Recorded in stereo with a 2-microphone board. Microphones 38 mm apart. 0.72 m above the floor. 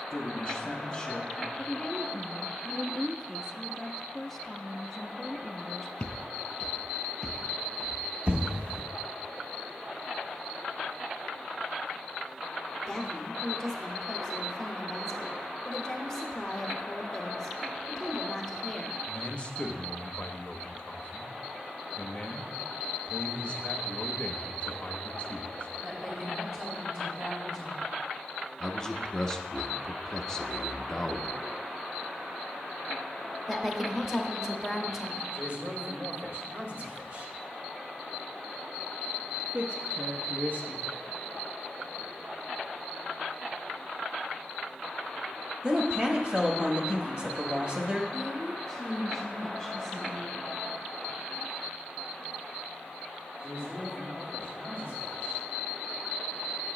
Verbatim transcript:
doing essential. But he didn't know, and in any case he would like to correspond on these important matters. Daphne, who had just been coaxing the phone basket with a generous supply of cold bills, pretended not to hear. Man stood a moment by the open coffin, and then, pulling his hat low down to hide the tears. That they did not tell him to Valentine. I was oppressed with perplexity and doubt. That they can hot up into Browntown. There is room for more fish, tons of fish. It's characteristic. Then a panic fell upon the Pinkies at the loss of their... Very changed much this evening. There is room for more fish, tons of fish.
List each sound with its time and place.
0.1 s a man speaking: 25° left (ahead or behind), 1.2 m
1.6 s a woman speaking: 5° left (ahead or behind), 0.6 m
6.0 s footsteps: 30° left (ahead or behind), 0.9 m; by 8.0 s 10° right (ahead or behind), 3 m
8.3 s an explosion: 40° right (ahead or behind), 0.9 m
12.9 s a woman speaking: 10° left (ahead or behind), 1.0 m
19.1 s a man speaking: 35° left (ahead or behind), 0.7 m
25.8 s a woman speaking: 15° right (ahead or behind), 4 m
28.6 s a man speaking: 15° left (ahead or behind), 0.6 m
33.5 s a woman speaking: 5° right (ahead or behind), 1.0 m
35.3 s a man speaking: 55° right (ahead or behind), 1.7 m
39.5 s a man speaking: 50° right (ahead or behind), 0.8 m
45.6 s a woman speaking: 30° right (ahead or behind), 1.1 m
48.1 s a woman speaking: 10° right (ahead or behind), 2.5 m
53.4 s a man speaking: 80° right, 4 m